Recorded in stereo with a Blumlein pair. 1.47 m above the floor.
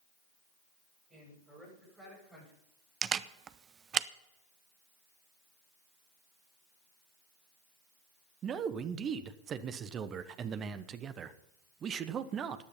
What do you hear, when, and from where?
1.1 s a man speaking: 10° right, 9.5 m; by 2.5 s 5° right, 8.5 m
3.0 s a camera shutter: 25° right, 0.6 m
8.4 s a man speaking: 25° right, 1.0 m